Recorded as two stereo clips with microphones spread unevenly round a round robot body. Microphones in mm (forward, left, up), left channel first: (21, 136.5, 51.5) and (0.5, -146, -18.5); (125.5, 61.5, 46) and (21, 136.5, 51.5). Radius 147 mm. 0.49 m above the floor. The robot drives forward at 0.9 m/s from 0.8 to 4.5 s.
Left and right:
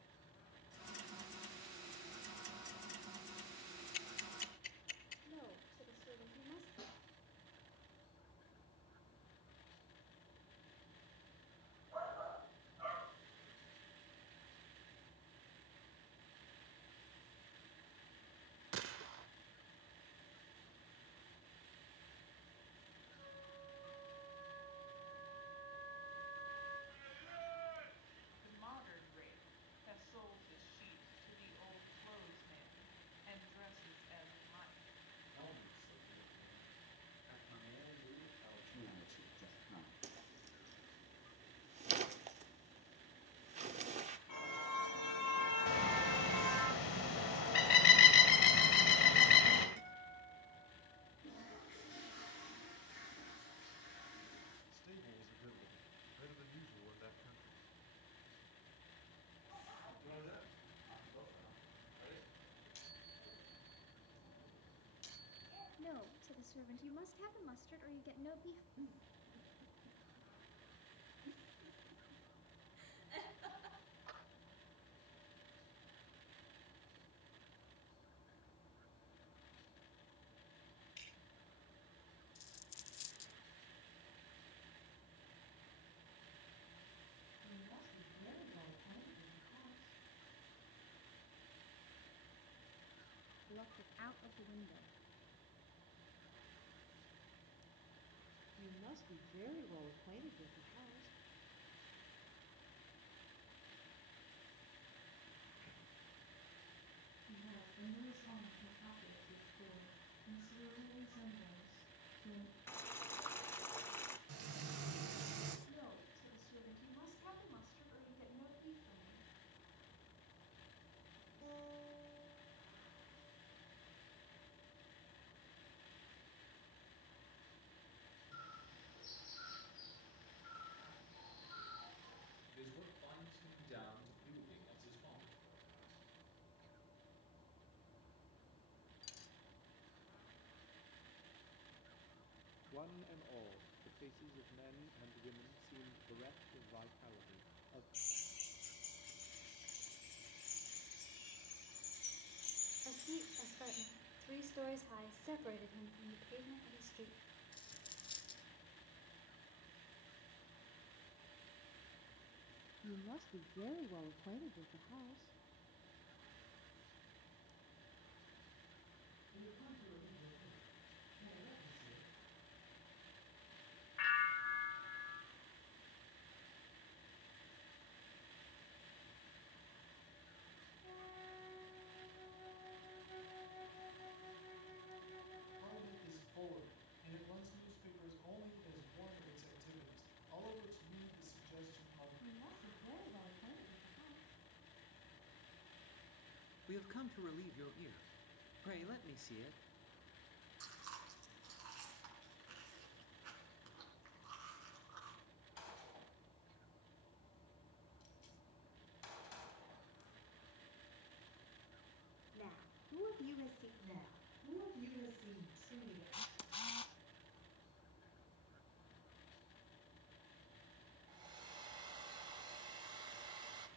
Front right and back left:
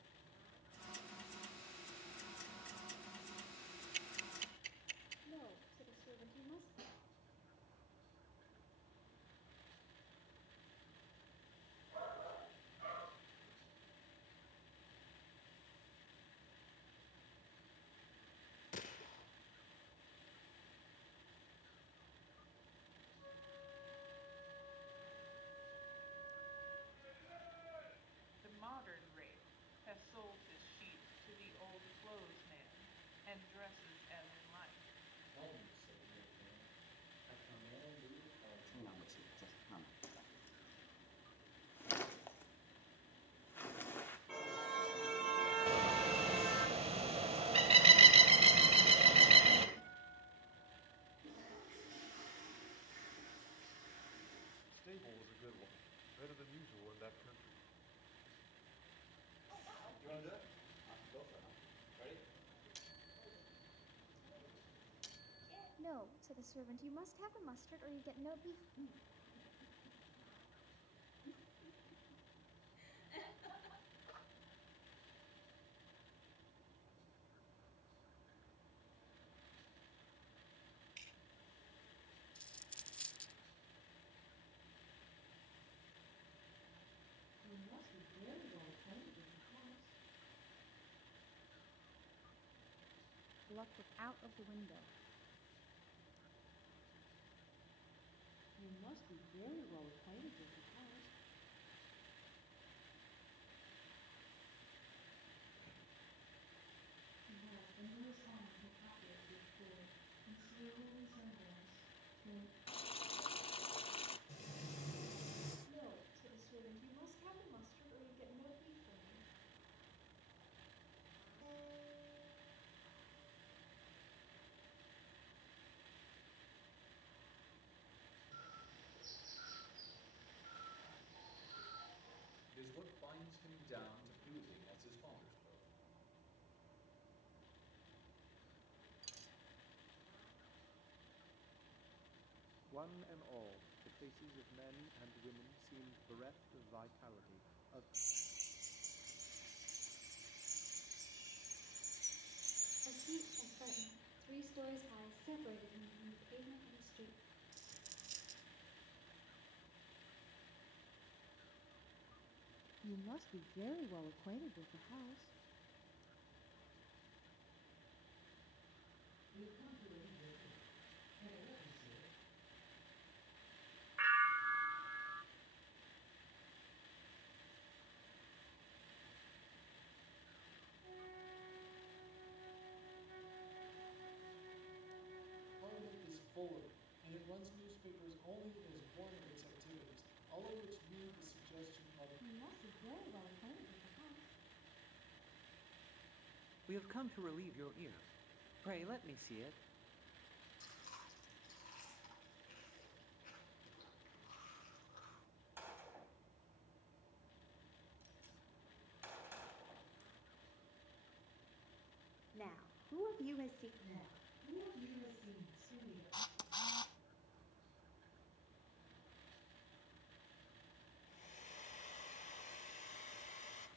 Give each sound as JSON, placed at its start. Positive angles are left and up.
{"t": 3.9, "sound": "ticking", "azimuth_deg": 125, "distance_m": 0.5}
{"t": 5.2, "sound": "a woman speaking", "azimuth_deg": -5, "distance_m": 1.9}
{"t": 6.8, "sound": "a snare drum", "azimuth_deg": 165, "distance_m": 4.5}
{"t": 11.9, "sound": "a shout", "azimuth_deg": -175, "distance_m": 10.0}
{"t": 18.7, "sound": "a gunshot", "azimuth_deg": -55, "distance_m": 0.7}
{"t": 23.2, "sound": "a flute", "azimuth_deg": -150, "distance_m": 5.0}
{"t": 26.9, "sound": "singing", "azimuth_deg": -140, "distance_m": 1.5}
{"t": 28.4, "sound": "a woman speaking", "azimuth_deg": 65, "distance_m": 3.5}
{"t": 35.3, "sound": "a man speaking", "azimuth_deg": 100, "distance_m": 10.0}
{"t": 38.6, "sound": "a man speaking", "azimuth_deg": 25, "distance_m": 4.5}
{"t": 40.0, "sound": "a whoosh", "azimuth_deg": -95, "distance_m": 1.3}
{"t": 44.3, "sound": "a car horn", "azimuth_deg": 60, "distance_m": 9.0}
{"t": 45.7, "sound": "a bird", "azimuth_deg": 105, "distance_m": 2.5}
{"t": 49.8, "sound": "a guitar", "azimuth_deg": -115, "distance_m": 4.5}
{"t": 51.2, "sound": "a toilet flushing", "azimuth_deg": 140, "distance_m": 7.0}
{"t": 54.7, "sound": "a man speaking", "azimuth_deg": 40, "distance_m": 2.5}
{"t": 59.5, "sound": "a bicycle bell", "azimuth_deg": 50, "distance_m": 10.0}
{"t": 65.8, "sound": "a woman speaking", "azimuth_deg": 115, "distance_m": 1.1}
{"t": 68.8, "sound": "a giggle", "azimuth_deg": -50, "distance_m": 5.0}
{"t": 74.1, "sound": "a clap", "azimuth_deg": -95, "distance_m": 6.0}
{"t": 81.0, "sound": "dripping", "azimuth_deg": 135, "distance_m": 7.5}
{"t": 82.3, "sound": "a dropped coin", "azimuth_deg": 45, "distance_m": 0.5}
{"t": 87.4, "sound": "a woman speaking", "azimuth_deg": 105, "distance_m": 9.5}
{"t": 93.5, "sound": "a woman speaking", "azimuth_deg": 95, "distance_m": 0.7}
{"t": 98.6, "sound": "a woman speaking", "azimuth_deg": -55, "distance_m": 1.6}
{"t": 105.3, "sound": "a crack", "azimuth_deg": 20, "distance_m": 5.0}
{"t": 107.3, "sound": "a woman speaking", "azimuth_deg": 145, "distance_m": 6.0}
{"t": 112.7, "sound": "boiling", "azimuth_deg": -5, "distance_m": 0.8}
{"t": 114.3, "sound": "frying", "azimuth_deg": -75, "distance_m": 3.5}
{"t": 115.7, "sound": "a woman speaking", "azimuth_deg": 115, "distance_m": 6.0}
{"t": 121.4, "sound": "a guitar", "azimuth_deg": 150, "distance_m": 10.0}
{"t": 128.3, "sound": "a bird", "azimuth_deg": 135, "distance_m": 6.5}
{"t": 132.5, "sound": "a man speaking", "azimuth_deg": 30, "distance_m": 9.0}
{"t": 139.0, "sound": "a dropped coin", "azimuth_deg": 110, "distance_m": 1.1}
{"t": 142.7, "sound": "a man speaking", "azimuth_deg": 145, "distance_m": 0.6}
{"t": 147.9, "sound": "a drill", "azimuth_deg": 85, "distance_m": 3.5}
{"t": 152.8, "sound": "a woman speaking", "azimuth_deg": -165, "distance_m": 1.9}
{"t": 157.5, "sound": "a dropped coin", "azimuth_deg": 150, "distance_m": 0.7}
{"t": 162.8, "sound": "a woman speaking", "azimuth_deg": -5, "distance_m": 0.7}
{"t": 169.3, "sound": "a man speaking", "azimuth_deg": 135, "distance_m": 9.5}
{"t": 174.0, "sound": "a bell", "azimuth_deg": 70, "distance_m": 1.1}
{"t": 180.8, "sound": "a flute", "azimuth_deg": 155, "distance_m": 1.0}
{"t": 185.6, "sound": "a man speaking", "azimuth_deg": 100, "distance_m": 4.5}
{"t": 192.2, "sound": "a woman speaking", "azimuth_deg": 80, "distance_m": 3.5}
{"t": 196.7, "sound": "a man speaking", "azimuth_deg": 85, "distance_m": 0.9}
{"t": 200.6, "sound": "chewing", "azimuth_deg": -60, "distance_m": 5.0}
{"t": 205.6, "sound": "a gunshot", "azimuth_deg": 70, "distance_m": 4.0}
{"t": 212.3, "sound": "a woman speaking", "azimuth_deg": 45, "distance_m": 1.5}
{"t": 213.8, "sound": "a woman speaking", "azimuth_deg": -165, "distance_m": 9.0}
{"t": 216.1, "sound": "a camera shutter", "azimuth_deg": 20, "distance_m": 0.8}
{"t": 221.1, "sound": "a hair dryer", "azimuth_deg": -25, "distance_m": 1.7}